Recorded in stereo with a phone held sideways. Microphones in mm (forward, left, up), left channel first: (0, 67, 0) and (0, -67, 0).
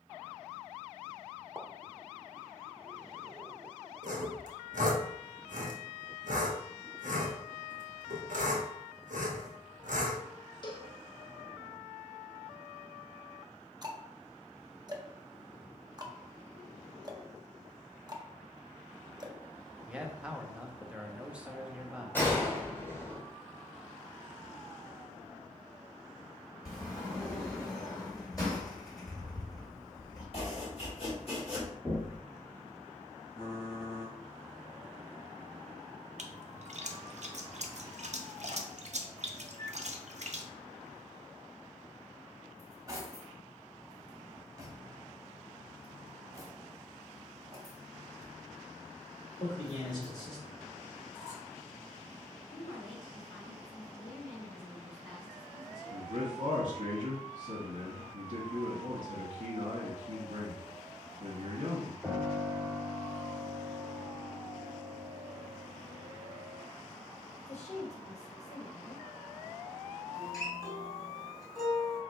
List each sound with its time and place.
1.6 s a pop: 20° right (ahead or behind), 0.6 m
4.0 s sawing: 70° right (ahead or behind), 0.9 m
10.6 s a cowbell: 35° left (ahead or behind), 0.7 m
13.8 s ticking: 30° right (ahead or behind), 0.6 m
19.9 s a man speaking: 10° right (ahead or behind), 0.7 m
22.1 s a gunshot: 15° left (ahead or behind), 1.4 m
26.6 s a sliding door: 30° left (ahead or behind), 2.5 m
30.3 s chopping: 45° left (ahead or behind), 2.5 m
31.9 s knocking: 5° right (ahead or behind), 1.6 m
33.4 s typing on a keyboard: 35° left (ahead or behind), 2.5 m
36.2 s a splash: 60° right (ahead or behind), 0.5 m
39.6 s a flute: 55° right (ahead or behind), 1.0 m
42.6 s cutlery clinking: 25° right (ahead or behind), 1.0 m
49.4 s a man speaking: 30° left (ahead or behind), 2 m
51.1 s a squeak: 60° left (ahead or behind), 1.5 m
52.5 s a woman speaking: 45° left (ahead or behind), 2.5 m
55.9 s a man speaking: 60° right (ahead or behind), 1.6 m
62.0 s a piano: 5° left (ahead or behind), 1.3 m
67.4 s a woman speaking: 55° left (ahead or behind), 1.3 m
70.1 s a guitar: 25° left (ahead or behind), 2.5 m